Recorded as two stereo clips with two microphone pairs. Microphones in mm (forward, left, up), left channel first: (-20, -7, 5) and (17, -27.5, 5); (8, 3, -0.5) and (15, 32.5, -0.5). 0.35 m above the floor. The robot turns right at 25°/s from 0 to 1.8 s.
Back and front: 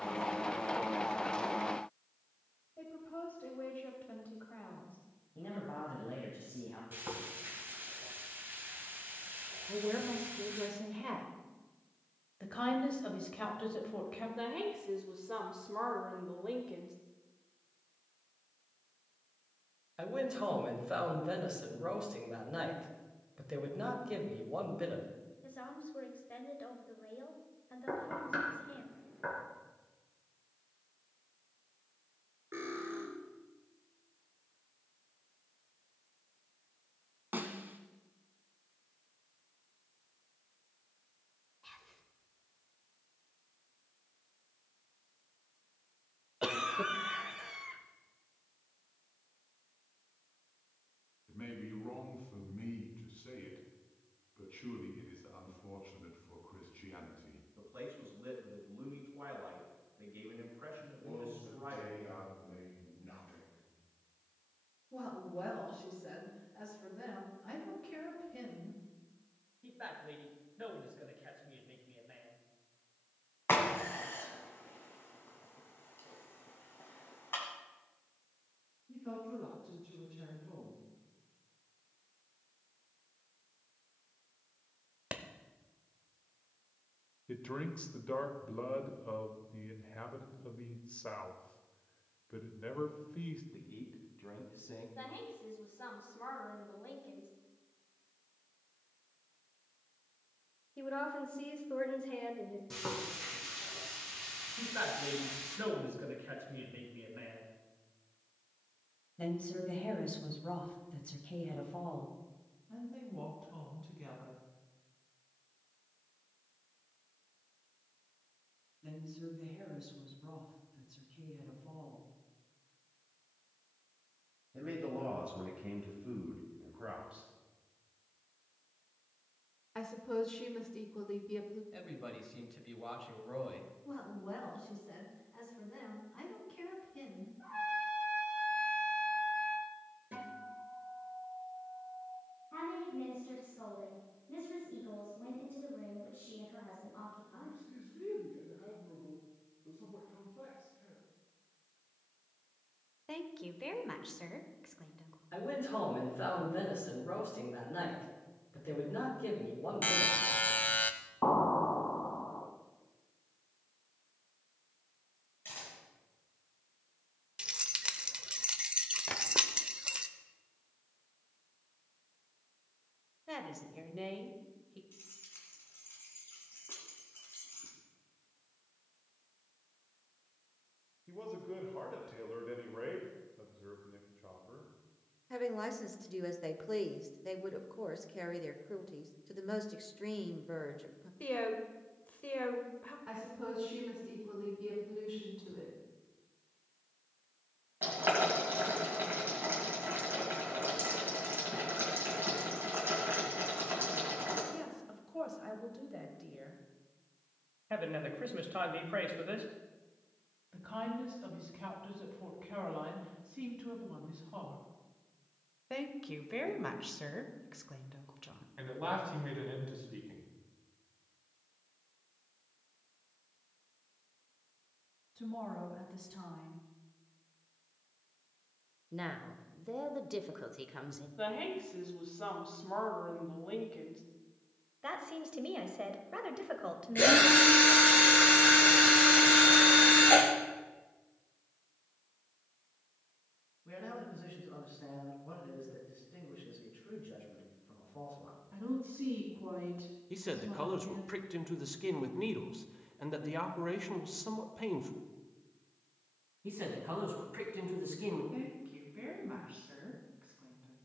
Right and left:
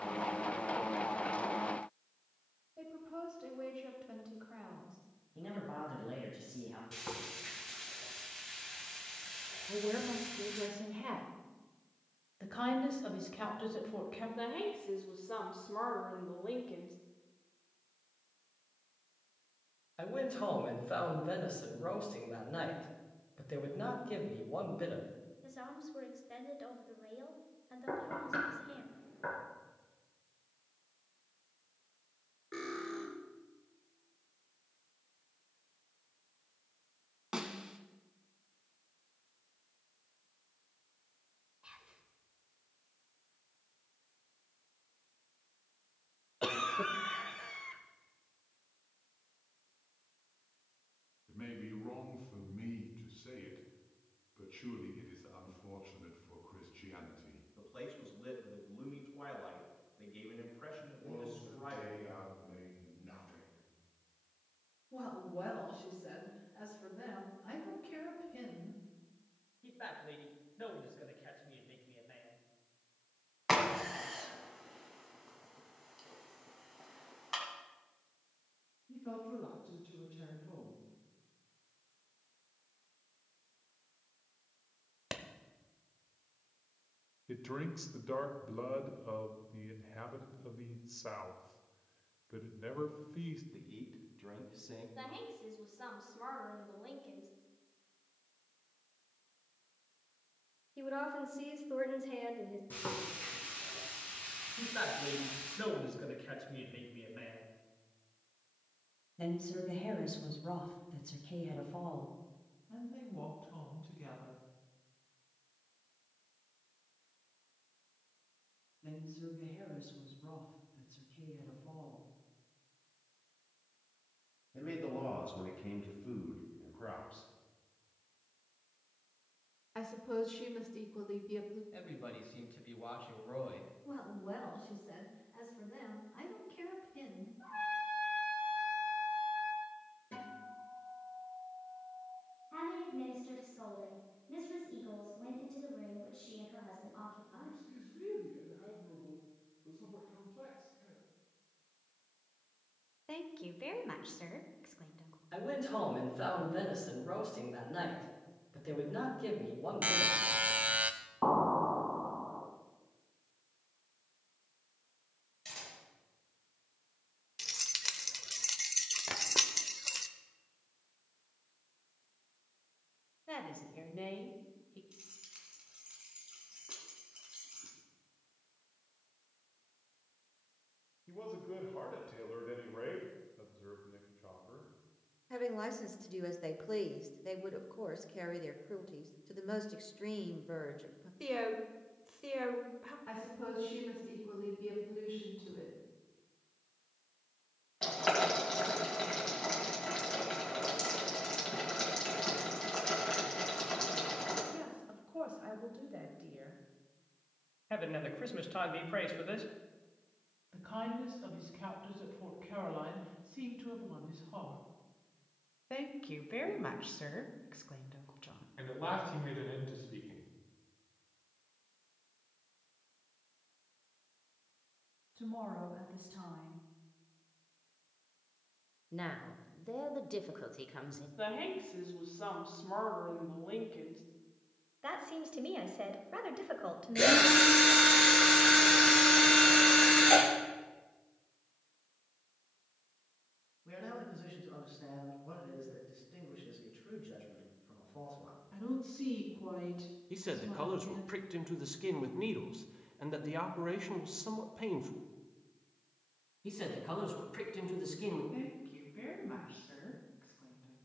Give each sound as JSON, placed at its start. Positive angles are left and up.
{"t": 2.8, "sound": "a woman speaking", "azimuth_deg": 130, "distance_m": 1.8}
{"t": 5.3, "sound": "a man speaking", "azimuth_deg": -175, "distance_m": 2.5}
{"t": 6.9, "sound": "frying", "azimuth_deg": -30, "distance_m": 2.5}
{"t": 9.7, "sound": "a woman speaking", "azimuth_deg": 50, "distance_m": 1.1}
{"t": 12.4, "sound": "a woman speaking", "azimuth_deg": -155, "distance_m": 1.9}
{"t": 14.4, "sound": "a woman speaking", "azimuth_deg": -90, "distance_m": 0.9}
{"t": 20.0, "sound": "a man speaking", "azimuth_deg": -90, "distance_m": 1.8}
{"t": 25.4, "sound": "a woman speaking", "azimuth_deg": 165, "distance_m": 1.4}
{"t": 27.9, "sound": "knocking", "azimuth_deg": -125, "distance_m": 4.5}
{"t": 32.5, "sound": "cutlery clinking", "azimuth_deg": -30, "distance_m": 3.5}
{"t": 37.3, "sound": "a snare drum", "azimuth_deg": 5, "distance_m": 0.9}
{"t": 41.6, "sound": "whispering", "azimuth_deg": 70, "distance_m": 0.9}
{"t": 46.4, "sound": "a cough", "azimuth_deg": -80, "distance_m": 1.0}
{"t": 51.3, "sound": "a man speaking", "azimuth_deg": -155, "distance_m": 3.0}
{"t": 57.6, "sound": "a man speaking", "azimuth_deg": -30, "distance_m": 3.5}
{"t": 61.0, "sound": "a man speaking", "azimuth_deg": -165, "distance_m": 6.0}
{"t": 64.9, "sound": "a woman speaking", "azimuth_deg": -140, "distance_m": 6.0}
{"t": 69.6, "sound": "a man speaking", "azimuth_deg": -85, "distance_m": 2.5}
{"t": 73.5, "sound": "a crack", "azimuth_deg": 165, "distance_m": 2.0}
{"t": 78.9, "sound": "a woman speaking", "azimuth_deg": -125, "distance_m": 3.5}
{"t": 85.1, "sound": "a clap", "azimuth_deg": 0, "distance_m": 0.7}
{"t": 87.3, "sound": "a man speaking", "azimuth_deg": 170, "distance_m": 1.0}
{"t": 93.5, "sound": "a man speaking", "azimuth_deg": 150, "distance_m": 2.0}
{"t": 95.0, "sound": "a woman speaking", "azimuth_deg": 165, "distance_m": 3.0}
{"t": 100.8, "sound": "a woman speaking", "azimuth_deg": 155, "distance_m": 1.4}
{"t": 102.7, "sound": "frying", "azimuth_deg": -125, "distance_m": 4.0}
{"t": 104.6, "sound": "a man speaking", "azimuth_deg": -30, "distance_m": 3.5}
{"t": 109.2, "sound": "a woman speaking", "azimuth_deg": -155, "distance_m": 2.0}
{"t": 112.7, "sound": "a woman speaking", "azimuth_deg": -130, "distance_m": 2.5}
{"t": 118.8, "sound": "a woman speaking", "azimuth_deg": -105, "distance_m": 4.0}
{"t": 124.5, "sound": "a man speaking", "azimuth_deg": -85, "distance_m": 2.0}
{"t": 129.8, "sound": "a woman speaking", "azimuth_deg": -155, "distance_m": 0.9}
{"t": 131.7, "sound": "a man speaking", "azimuth_deg": -125, "distance_m": 1.8}
{"t": 133.8, "sound": "a woman speaking", "azimuth_deg": -140, "distance_m": 3.5}
{"t": 137.4, "sound": "a trumpet", "azimuth_deg": -140, "distance_m": 4.0}
{"t": 140.1, "sound": "a guitar", "azimuth_deg": -75, "distance_m": 3.5}
{"t": 142.5, "sound": "a woman speaking", "azimuth_deg": -175, "distance_m": 4.0}
{"t": 147.3, "sound": "a man speaking", "azimuth_deg": -170, "distance_m": 5.0}
{"t": 153.1, "sound": "a woman speaking", "azimuth_deg": -135, "distance_m": 1.0}
{"t": 155.3, "sound": "a man speaking", "azimuth_deg": 180, "distance_m": 4.5}
{"t": 159.8, "sound": "a buzzer", "azimuth_deg": 110, "distance_m": 0.5}
{"t": 161.2, "sound": "an explosion", "azimuth_deg": 170, "distance_m": 1.1}
{"t": 165.4, "sound": "a camera shutter", "azimuth_deg": 180, "distance_m": 5.5}
{"t": 167.4, "sound": "keys jangling", "azimuth_deg": -10, "distance_m": 0.5}
{"t": 169.1, "sound": "tapping", "azimuth_deg": 140, "distance_m": 1.1}
{"t": 173.3, "sound": "a woman speaking", "azimuth_deg": -110, "distance_m": 1.2}
{"t": 174.9, "sound": "keys jangling", "azimuth_deg": 135, "distance_m": 2.5}
{"t": 181.1, "sound": "a man speaking", "azimuth_deg": -105, "distance_m": 1.2}
{"t": 185.3, "sound": "a woman speaking", "azimuth_deg": -125, "distance_m": 0.8}
{"t": 191.2, "sound": "a woman speaking", "azimuth_deg": 140, "distance_m": 1.2}
{"t": 193.1, "sound": "a woman speaking", "azimuth_deg": -95, "distance_m": 4.0}
{"t": 197.8, "sound": "boiling", "azimuth_deg": -40, "distance_m": 3.0}
{"t": 204.5, "sound": "a woman speaking", "azimuth_deg": 60, "distance_m": 1.8}
{"t": 207.7, "sound": "a man speaking", "azimuth_deg": -50, "distance_m": 1.4}
{"t": 210.5, "sound": "a woman speaking", "azimuth_deg": 35, "distance_m": 2.0}
{"t": 215.7, "sound": "a woman speaking", "azimuth_deg": -120, "distance_m": 1.1}
{"t": 218.6, "sound": "a man speaking", "azimuth_deg": -85, "distance_m": 3.0}
{"t": 225.2, "sound": "a woman speaking", "azimuth_deg": 85, "distance_m": 3.0}
{"t": 228.9, "sound": "a woman speaking", "azimuth_deg": -90, "distance_m": 0.8}
{"t": 231.2, "sound": "a woman speaking", "azimuth_deg": -140, "distance_m": 1.7}
{"t": 234.8, "sound": "a woman speaking", "azimuth_deg": 35, "distance_m": 1.2}
{"t": 236.9, "sound": "a drill", "azimuth_deg": -165, "distance_m": 4.0}
{"t": 243.7, "sound": "a man speaking", "azimuth_deg": -160, "distance_m": 4.5}
{"t": 248.5, "sound": "a woman speaking", "azimuth_deg": -30, "distance_m": 4.0}
{"t": 250.1, "sound": "a man speaking", "azimuth_deg": 55, "distance_m": 0.8}
{"t": 256.4, "sound": "a man speaking", "azimuth_deg": -40, "distance_m": 2.5}
{"t": 258.3, "sound": "a woman speaking", "azimuth_deg": -80, "distance_m": 3.0}